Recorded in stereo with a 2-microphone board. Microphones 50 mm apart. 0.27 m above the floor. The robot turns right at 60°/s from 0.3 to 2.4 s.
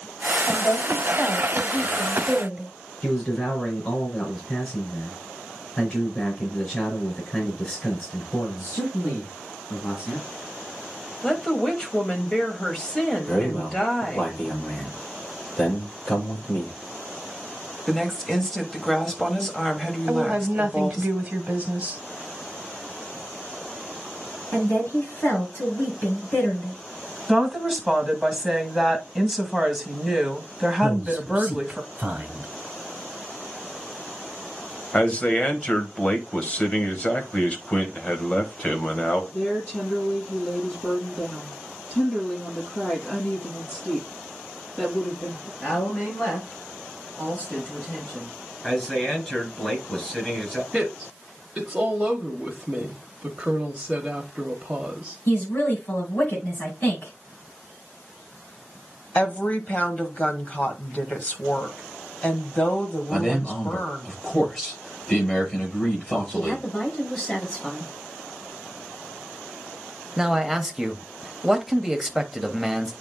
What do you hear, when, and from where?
0.5 s a woman speaking: 105° left, 1.4 m; by 2.7 s 140° right, 1.4 m
3.0 s a man speaking: 20° left (ahead or behind), 3.5 m
8.6 s a man speaking: 45° left (ahead or behind), 3 m
11.2 s a woman speaking: 15° left (ahead or behind), 1.6 m
13.3 s a man speaking: 35° left (ahead or behind), 6.5 m
17.9 s a woman speaking: 10° left (ahead or behind), 1.5 m
20.1 s a woman speaking: 35° right (ahead or behind), 1.9 m
24.5 s a woman speaking: 55° left (ahead or behind), 3.5 m
27.3 s a woman speaking: 10° right (ahead or behind), 1.5 m
30.8 s a man speaking: 30° right (ahead or behind), 1.9 m
34.9 s a man speaking: 30° left (ahead or behind), 1.2 m
39.3 s a woman speaking: 40° left (ahead or behind), 7 m
45.6 s a woman speaking: 40° left (ahead or behind), 3 m
48.6 s a man speaking: 20° left (ahead or behind), 4.5 m
50.7 s a woman speaking: 15° right (ahead or behind), 1.1 m
55.3 s a woman speaking: 45° left (ahead or behind), 2.5 m
59.1 s a woman speaking: 35° left (ahead or behind), 1.4 m
63.1 s a man speaking: 25° left (ahead or behind), 5 m
66.3 s a woman speaking: 25° left (ahead or behind), 5 m
70.2 s a man speaking: 10° right (ahead or behind), 0.9 m